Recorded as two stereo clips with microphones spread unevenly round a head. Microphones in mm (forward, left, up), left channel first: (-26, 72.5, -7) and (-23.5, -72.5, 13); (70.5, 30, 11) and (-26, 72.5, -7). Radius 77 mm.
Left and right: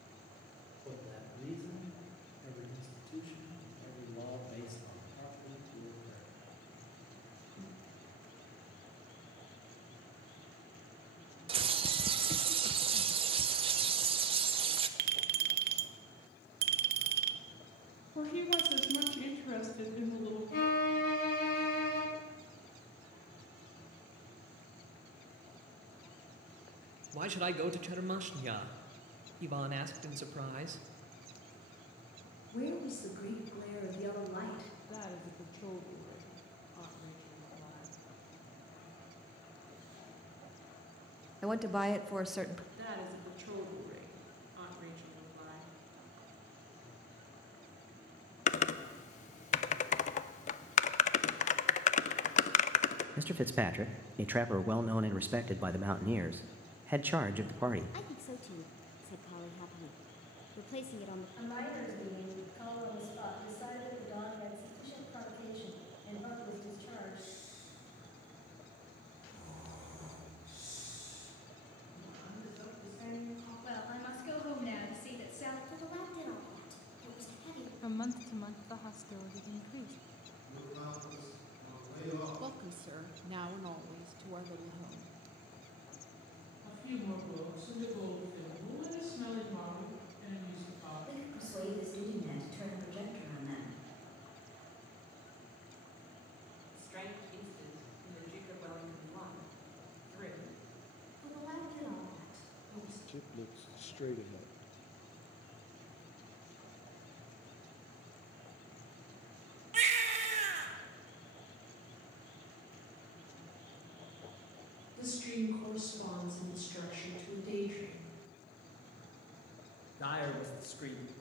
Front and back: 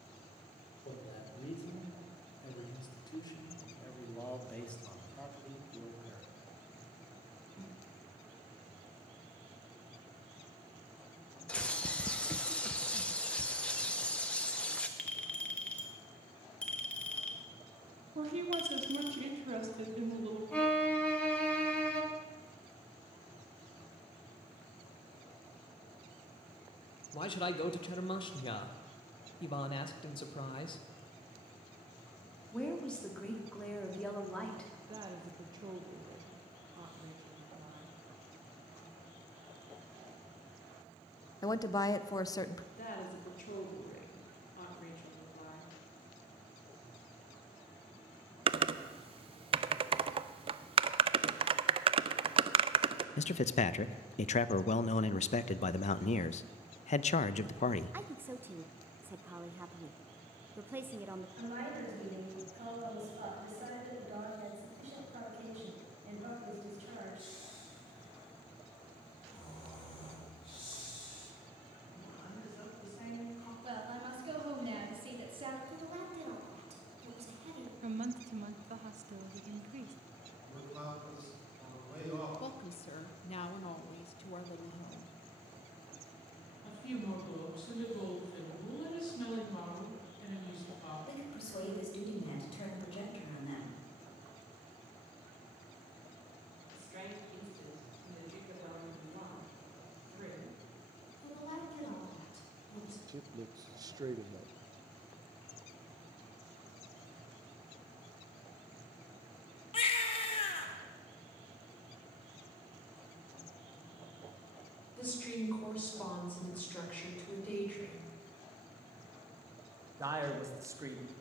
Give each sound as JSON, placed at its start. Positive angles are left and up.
{"t": 0.8, "sound": "a man speaking", "azimuth_deg": 0, "distance_m": 3.0}
{"t": 7.6, "sound": "a guitar", "azimuth_deg": 50, "distance_m": 8.0}
{"t": 11.5, "sound": "a bird", "azimuth_deg": -115, "distance_m": 0.6}
{"t": 15.0, "sound": "a clink", "azimuth_deg": -110, "distance_m": 0.5}
{"t": 18.1, "sound": "a woman speaking", "azimuth_deg": 135, "distance_m": 1.8}
{"t": 20.5, "sound": "a violin", "azimuth_deg": 55, "distance_m": 2.0}
{"t": 27.1, "sound": "a man speaking", "azimuth_deg": -65, "distance_m": 0.9}
{"t": 32.5, "sound": "a woman speaking", "azimuth_deg": 55, "distance_m": 1.8}
{"t": 34.9, "sound": "a woman speaking", "azimuth_deg": 135, "distance_m": 1.0}
{"t": 41.4, "sound": "a woman speaking", "azimuth_deg": 10, "distance_m": 0.6}
{"t": 42.7, "sound": "a woman speaking", "azimuth_deg": -65, "distance_m": 1.7}
{"t": 48.5, "sound": "typing on a keyboard", "azimuth_deg": 125, "distance_m": 0.5}
{"t": 53.2, "sound": "a man speaking", "azimuth_deg": -10, "distance_m": 0.6}
{"t": 57.9, "sound": "a woman speaking", "azimuth_deg": 100, "distance_m": 0.6}
{"t": 61.4, "sound": "a woman speaking", "azimuth_deg": 155, "distance_m": 6.0}
{"t": 67.2, "sound": "snoring", "azimuth_deg": 15, "distance_m": 7.0}
{"t": 71.9, "sound": "a woman speaking", "azimuth_deg": 30, "distance_m": 6.5}
{"t": 73.6, "sound": "a woman speaking", "azimuth_deg": 125, "distance_m": 3.0}
{"t": 75.7, "sound": "a woman speaking", "azimuth_deg": 145, "distance_m": 3.0}
{"t": 77.8, "sound": "a woman speaking", "azimuth_deg": 155, "distance_m": 0.8}
{"t": 80.5, "sound": "a man speaking", "azimuth_deg": 80, "distance_m": 5.0}
{"t": 82.4, "sound": "a woman speaking", "azimuth_deg": -35, "distance_m": 0.9}
{"t": 86.6, "sound": "a woman speaking", "azimuth_deg": 15, "distance_m": 7.5}
{"t": 91.1, "sound": "a woman speaking", "azimuth_deg": 5, "distance_m": 5.0}
{"t": 96.7, "sound": "a woman speaking", "azimuth_deg": 170, "distance_m": 5.0}
{"t": 101.2, "sound": "a woman speaking", "azimuth_deg": 0, "distance_m": 8.0}
{"t": 103.1, "sound": "a man speaking", "azimuth_deg": 115, "distance_m": 0.6}
{"t": 109.7, "sound": "a baby crying", "azimuth_deg": -55, "distance_m": 1.0}
{"t": 115.0, "sound": "a woman speaking", "azimuth_deg": 50, "distance_m": 5.0}
{"t": 120.0, "sound": "a man speaking", "azimuth_deg": 95, "distance_m": 1.7}